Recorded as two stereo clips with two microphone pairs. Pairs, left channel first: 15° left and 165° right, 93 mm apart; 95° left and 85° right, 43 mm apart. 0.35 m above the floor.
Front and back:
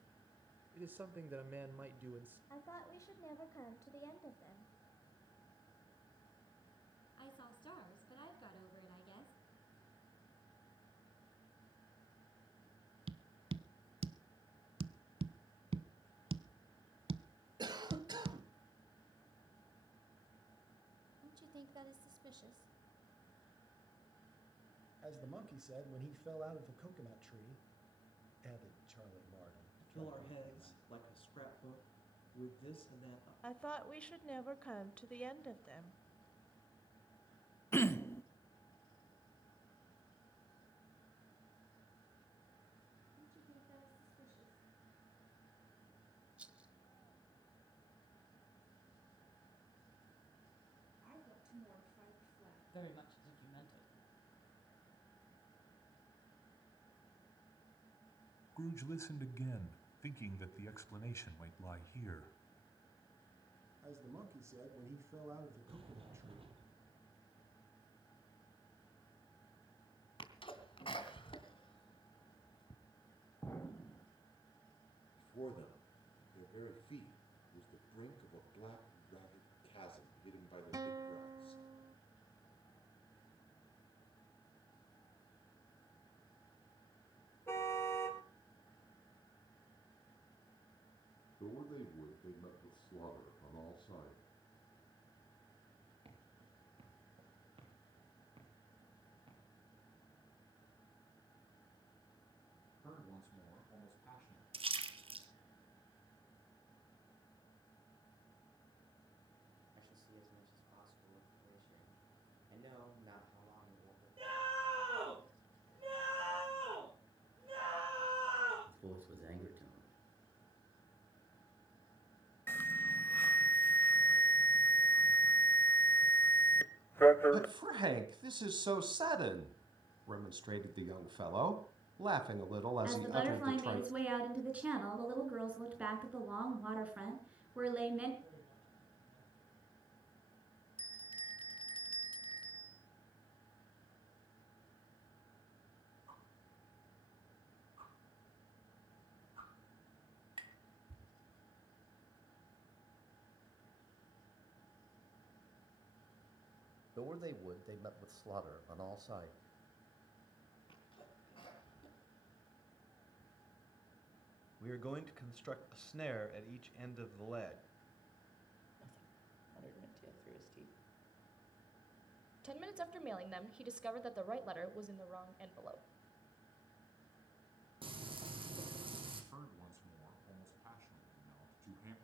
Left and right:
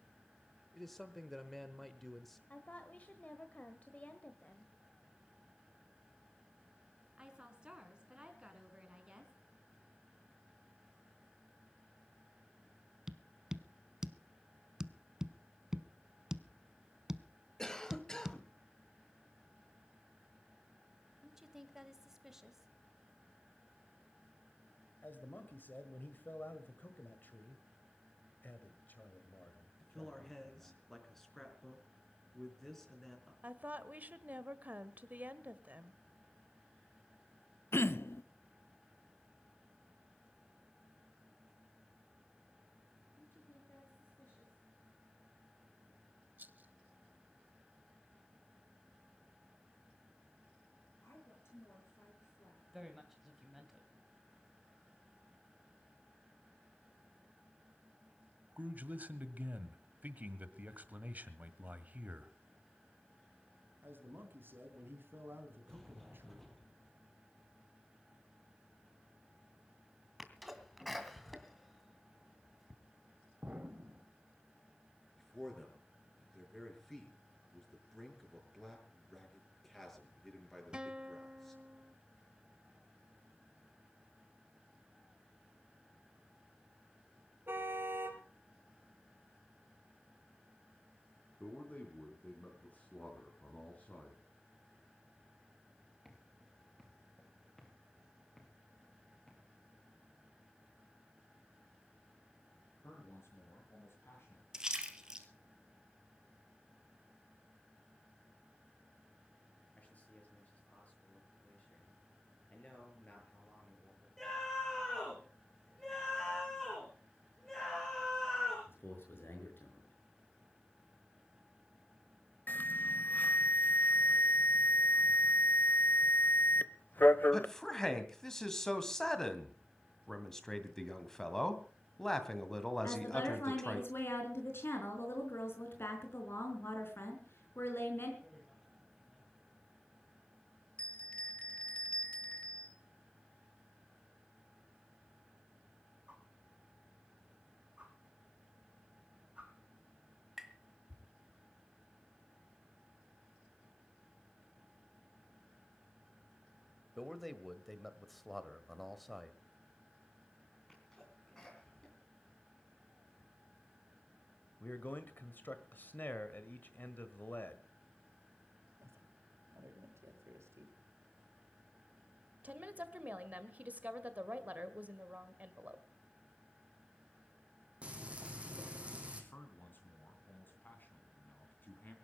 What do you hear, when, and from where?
0.7 s a man speaking: straight behind, 1.1 m
2.5 s a woman speaking: 60° left, 1.2 m
7.2 s a woman speaking: 15° right, 4 m
13.1 s tapping: 160° right, 0.8 m
17.6 s a cough: 170° left, 1.5 m
21.2 s a woman speaking: 160° right, 1.6 m
25.0 s a man speaking: 115° left, 1.9 m
29.8 s a man speaking: 15° left, 4.5 m
33.4 s a woman speaking: 60° right, 1.2 m
37.7 s throat clearing: 80° left, 0.6 m
43.2 s a woman speaking: 135° left, 5 m
46.4 s a rattle: 95° right, 0.9 m
51.0 s a woman speaking: 115° left, 7 m
52.7 s a woman speaking: straight ahead, 1.9 m
58.6 s a man speaking: 40° right, 1.6 m
63.8 s a man speaking: 110° right, 3.5 m
65.7 s a sliding door: straight behind, 2.5 m
70.2 s a sneeze: 5° left, 2.5 m
73.4 s an explosion: 40° right, 1.6 m
75.2 s a man speaking: 15° left, 6.5 m
80.7 s a guitar: 140° right, 0.7 m
87.5 s a car horn: 50° right, 2.5 m
91.4 s a man speaking: 40° left, 4 m
96.0 s footsteps: 175° right, 6 m; by 99.4 s 165° left, 7 m
102.8 s a man speaking: 100° left, 5 m
104.5 s a splash: 155° right, 1.9 m
109.8 s a man speaking: 150° left, 6.5 m
114.2 s a scream: 170° left, 7.5 m
118.7 s a man speaking: 125° left, 5 m
122.5 s an alarm: 75° left, 0.7 m
127.3 s a man speaking: 175° left, 2 m
132.8 s a woman speaking: 120° left, 4 m
138.2 s a woman speaking: 175° right, 7 m
140.8 s a bell: 30° left, 3 m
146.1 s a whoosh: 145° right, 4.5 m
150.4 s tapping: 165° right, 1.4 m
157.0 s a man speaking: 175° right, 1.6 m
160.7 s a sneeze: 20° left, 4 m
164.6 s a man speaking: 95° left, 1.8 m
168.8 s a woman speaking: 75° right, 6.5 m
172.4 s a woman speaking: 95° right, 1.8 m
177.8 s frying: 145° right, 3.5 m
179.3 s a man speaking: 135° left, 3.5 m